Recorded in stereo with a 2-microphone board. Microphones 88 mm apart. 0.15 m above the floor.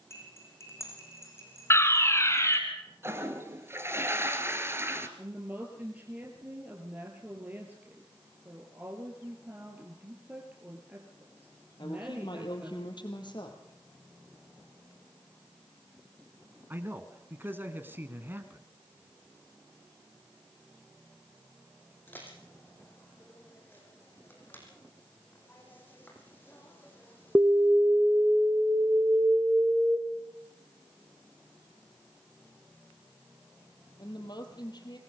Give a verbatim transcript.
And the most enchanting of natural landscapes, there will always be found a defect or an excess. I will keep my ill humor to myself. I know, because I have seen it happen. And the most enchanting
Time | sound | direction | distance
0.1 | cutlery clinking | 30° left (ahead or behind) | 5.5 m
1.7 | a fire alarm | 30° left (ahead or behind) | 3 m
3.0 | a toilet flushing | 30° right (ahead or behind) | 2 m
5.2 | a woman speaking | 20° right (ahead or behind) | 3 m
11.8 | a woman speaking | 60° left (ahead or behind) | 3.5 m
16.7 | a man speaking | 25° right (ahead or behind) | 1.5 m
22.1 | dishes clattering | 20° left (ahead or behind) | 5 m
27.4 | an alarm | 20° right (ahead or behind) | 0.8 m
34.0 | a woman speaking | 55° left (ahead or behind) | 3.5 m